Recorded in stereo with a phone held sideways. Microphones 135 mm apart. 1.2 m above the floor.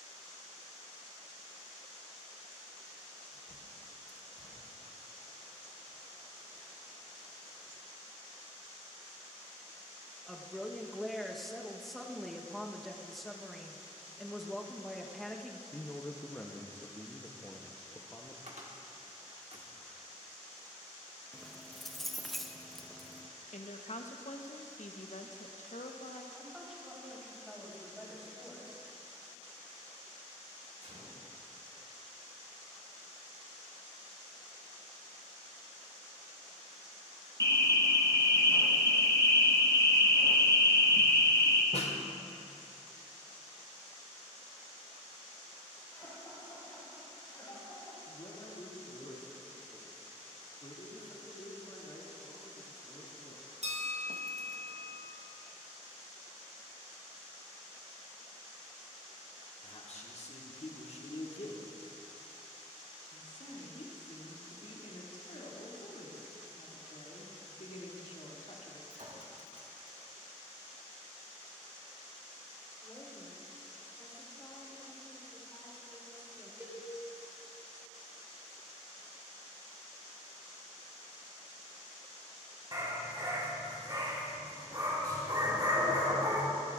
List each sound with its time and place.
3.3 s a bird: 45° left (ahead or behind), 1.3 m
10.3 s a woman speaking: centre (ahead or behind), 1.0 m
15.7 s a man speaking: 15° left (ahead or behind), 0.7 m
18.5 s a cupboard door: 65° right (ahead or behind), 1.4 m
21.3 s keys jangling: centre (ahead or behind), 0.5 m
23.5 s a woman speaking: 65° left (ahead or behind), 0.9 m
26.3 s a woman speaking: 5° right (ahead or behind), 3.5 m
30.8 s a gunshot: 85° right, 4 m
37.4 s an alarm: 25° left (ahead or behind), 1.2 m
41.7 s a snare drum: 55° left (ahead or behind), 1.2 m
45.9 s laughter: 35° left (ahead or behind), 4.5 m
48.0 s a man speaking: 45° left (ahead or behind), 2 m
53.6 s a bell: 60° right (ahead or behind), 1.2 m
59.6 s a man speaking: 60° left (ahead or behind), 1.3 m
63.1 s a woman speaking: 70° left (ahead or behind), 2.5 m
68.9 s a clink: 70° right (ahead or behind), 1.9 m
72.8 s a woman speaking: 25° left (ahead or behind), 3.5 m
76.6 s a cowbell: 20° right (ahead or behind), 2.5 m
82.7 s a dog barking: 30° right (ahead or behind), 3 m